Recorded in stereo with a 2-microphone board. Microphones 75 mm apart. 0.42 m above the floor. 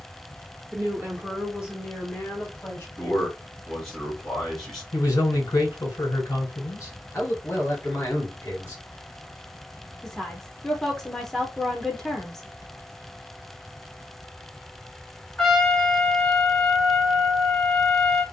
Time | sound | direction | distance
0.7 | a woman speaking | 35° right (ahead or behind) | 1.4 m
3.0 | a man speaking | centre (ahead or behind) | 1.9 m
4.9 | a man speaking | 40° left (ahead or behind) | 2 m
7.1 | a man speaking | 30° left (ahead or behind) | 1.6 m
10.0 | a woman speaking | 5° left (ahead or behind) | 0.7 m
15.4 | a trumpet | 10° left (ahead or behind) | 2 m